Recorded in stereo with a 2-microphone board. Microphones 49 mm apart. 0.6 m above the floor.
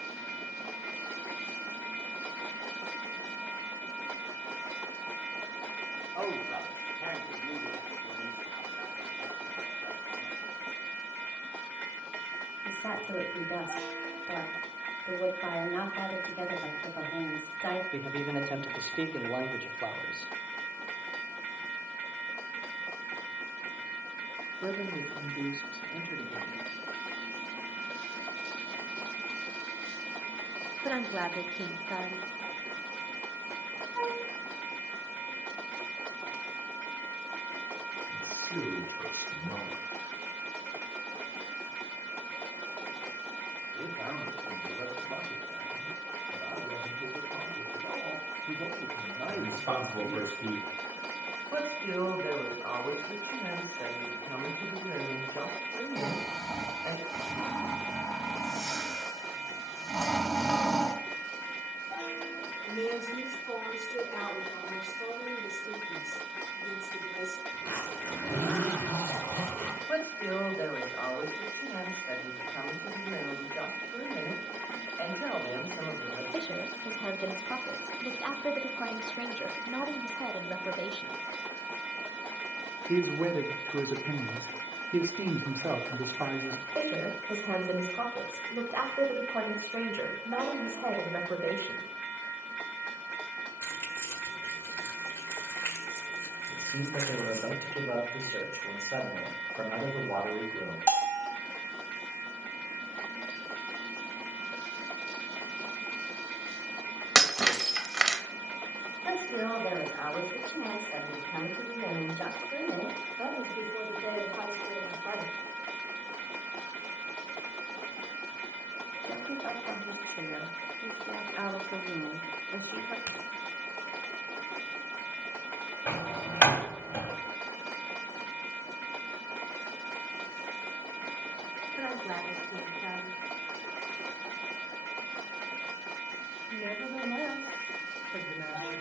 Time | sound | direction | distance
6.2 | a man speaking | 50° right (ahead or behind) | 1.3 m
12.7 | a woman speaking | 45° left (ahead or behind) | 1.5 m
17.9 | a man speaking | 25° right (ahead or behind) | 1.0 m
24.6 | a woman speaking | 25° right (ahead or behind) | 1.0 m
30.8 | a woman speaking | 15° right (ahead or behind) | 0.6 m
34.0 | a flute | 15° right (ahead or behind) | 0.6 m
38.1 | a man speaking | 50° left (ahead or behind) | 1.8 m
43.7 | a man speaking | 40° right (ahead or behind) | 1.1 m
49.3 | a man speaking | 60° right (ahead or behind) | 4 m
51.5 | a woman speaking | 45° right (ahead or behind) | 2.5 m
56.0 | snoring | centre (ahead or behind) | 0.9 m
62.6 | a woman speaking | 10° right (ahead or behind) | 4.5 m
67.5 | a zipper | 25° left (ahead or behind) | 4 m
69.9 | a woman speaking | 40° left (ahead or behind) | 1.9 m
76.3 | a woman speaking | 15° left (ahead or behind) | 0.7 m
82.9 | a man speaking | 50° right (ahead or behind) | 0.9 m
86.8 | a woman speaking | 65° right (ahead or behind) | 2 m
93.6 | keys jangling | 60° left (ahead or behind) | 1.5 m
96.5 | a man speaking | 65° right (ahead or behind) | 1.7 m
100.9 | a bell | 40° left (ahead or behind) | 1.4 m
107.2 | breaking glass | centre (ahead or behind) | 0.7 m
109.0 | a woman speaking | 25° left (ahead or behind) | 2.5 m
113.2 | a woman speaking | 75° right (ahead or behind) | 2 m
119.0 | a woman speaking | 45° right (ahead or behind) | 1.0 m
123.1 | a crack | 40° left (ahead or behind) | 2 m
125.9 | a door slam | 50° left (ahead or behind) | 1.1 m
131.8 | a woman speaking | 55° right (ahead or behind) | 1.7 m
136.5 | a woman speaking | 35° right (ahead or behind) | 1.2 m